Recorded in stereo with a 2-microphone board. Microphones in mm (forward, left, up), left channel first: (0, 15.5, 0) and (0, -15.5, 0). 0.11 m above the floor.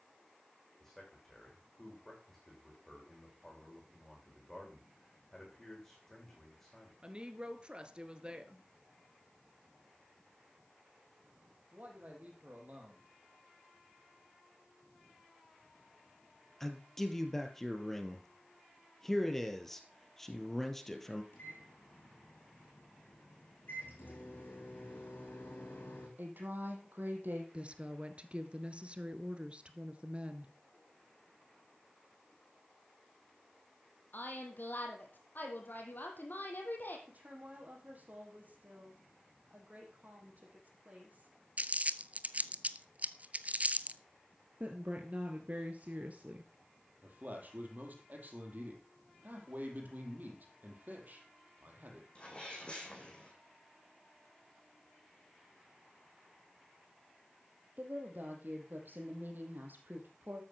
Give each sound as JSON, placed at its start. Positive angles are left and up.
{"t": 0.8, "sound": "a man speaking", "side_deg": 10, "distance_m": 8.0}
{"t": 7.0, "sound": "a woman speaking", "side_deg": -25, "distance_m": 2.0}
{"t": 11.7, "sound": "a man speaking", "side_deg": -55, "distance_m": 5.0}
{"t": 16.6, "sound": "a man speaking", "side_deg": 5, "distance_m": 2.5}
{"t": 21.3, "sound": "a microwave", "side_deg": 75, "distance_m": 5.0}
{"t": 26.2, "sound": "a woman speaking", "side_deg": -65, "distance_m": 4.0}
{"t": 27.5, "sound": "a woman speaking", "side_deg": -35, "distance_m": 1.4}
{"t": 34.1, "sound": "a woman speaking", "side_deg": 70, "distance_m": 4.0}
{"t": 37.1, "sound": "a woman speaking", "side_deg": -55, "distance_m": 4.5}
{"t": 41.6, "sound": "crumpling", "side_deg": -45, "distance_m": 0.7}
{"t": 44.6, "sound": "a woman speaking", "side_deg": -50, "distance_m": 1.8}
{"t": 47.0, "sound": "a man speaking", "side_deg": -55, "distance_m": 4.5}
{"t": 52.1, "sound": "a sneeze", "side_deg": 35, "distance_m": 6.0}
{"t": 57.8, "sound": "a woman speaking", "side_deg": -70, "distance_m": 4.0}